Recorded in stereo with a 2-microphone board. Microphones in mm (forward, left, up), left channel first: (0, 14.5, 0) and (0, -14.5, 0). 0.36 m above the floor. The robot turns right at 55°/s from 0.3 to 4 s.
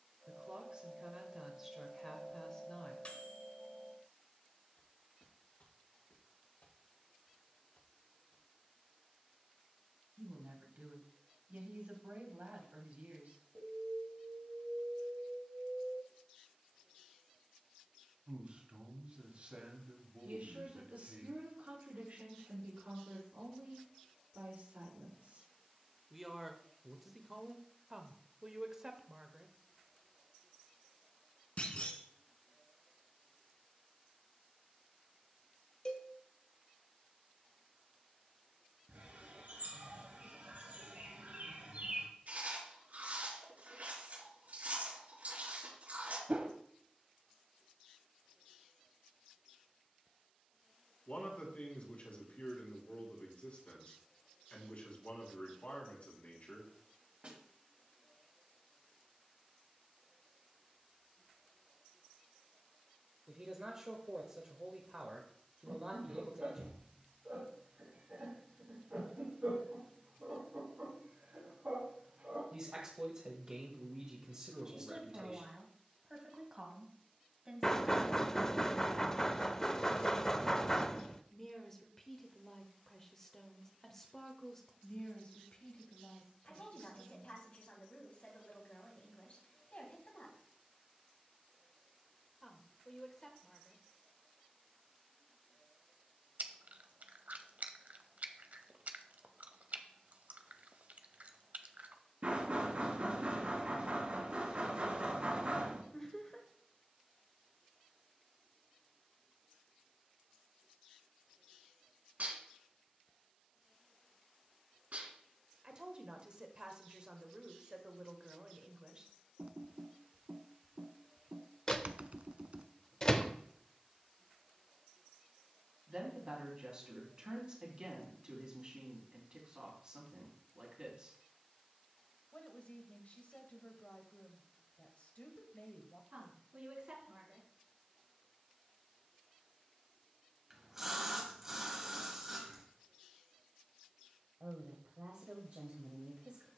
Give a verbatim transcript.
The clocks in Kharagpur struck half past nine. He will never do it, yet he is a brave lad for his years. Stones and sand and boulders. He assured that the spirit of contradictions can be conquered only by silence. We are, what does he call it? Come, will you accept Margaret? One of the things which has appeared in the world of existence, and which is one of the requirements of nature, if he does not show forth such a holy power, he will not be able to enter. These exploits had gained Luigi considerable she stood reputation. For a while, perfectly calm, then mirrors repeated the light of precious stones, and sparkles mirrors repeated the light. I told you not to hit passengers on the roof, said the little girl in English. There, pick them up. Come, will you accept Margaret? I told you not to sit passengers on the roof, said the little girl in English. Then the battered jester turns again to his machine and ticks off something like this. When it was evening, she said to her bridegroom, that stupid maid... Come, will you accept Margaret? Oh, that placid old gentleman in the Episcopal.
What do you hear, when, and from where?
0.3 s a woman speaking: 95° right, 1.0 m; by 3.0 s 50° left, 1.0 m
3.0 s a microwave: 100° left, 1.0 m; by 3.9 s 150° left, 1.0 m
4.8 s footsteps: 70° left (ahead or behind), 5.5 m
10.2 s a woman speaking: 60° right (ahead or behind), 2 m
13.6 s an alarm: 70° right (ahead or behind), 5 m
18.3 s a man speaking: 40° right (ahead or behind), 1.9 m
20.2 s a woman speaking: 75° right (ahead or behind), 4.5 m
26.1 s a man speaking: 10° right (ahead or behind), 0.8 m
27.9 s a woman speaking: 20° right (ahead or behind), 0.9 m
31.6 s a clunk: 45° left (ahead or behind), 1.1 m
35.9 s a cowbell: 30° left (ahead or behind), 1.4 m
38.9 s a bird: 75° right (ahead or behind), 2.5 m
42.3 s chewing: 65° right (ahead or behind), 5 m
46.3 s a whoosh: 45° right (ahead or behind), 0.9 m
51.1 s a man speaking: 55° left (ahead or behind), 3.5 m
57.2 s a snare drum: 45° right (ahead or behind), 2.5 m
63.3 s a man speaking: 25° right (ahead or behind), 1.0 m
65.7 s laughter: 45° right (ahead or behind), 4.5 m
72.5 s a man speaking: 35° right (ahead or behind), 1.4 m
74.7 s a woman speaking: 25° right (ahead or behind), 2.5 m
77.6 s knocking: 15° left (ahead or behind), 0.5 m
81.3 s a woman speaking: 15° left (ahead or behind), 0.9 m
84.8 s a woman speaking: 40° left (ahead or behind), 1.7 m
86.5 s a woman speaking: 50° left (ahead or behind), 3 m
92.4 s a woman speaking: 15° left (ahead or behind), 1.4 m
96.4 s chewing: 60° right (ahead or behind), 0.6 m
102.2 s knocking: 55° right (ahead or behind), 3.5 m
105.9 s laughter: 15° left (ahead or behind), 1.2 m
112.2 s dishes clattering: 55° right (ahead or behind), 2.5 m
115.6 s a woman speaking: 35° right (ahead or behind), 1.3 m
119.4 s typing on a keyboard: 50° right (ahead or behind), 0.5 m
121.7 s a microwave: 20° left (ahead or behind), 0.6 m
125.9 s a woman speaking: 30° right (ahead or behind), 3 m
132.3 s a woman speaking: 45° left (ahead or behind), 1.2 m
136.1 s a woman speaking: 50° right (ahead or behind), 4 m
140.5 s a splash: 15° right (ahead or behind), 2 m
144.4 s a woman speaking: 50° right (ahead or behind), 1.3 m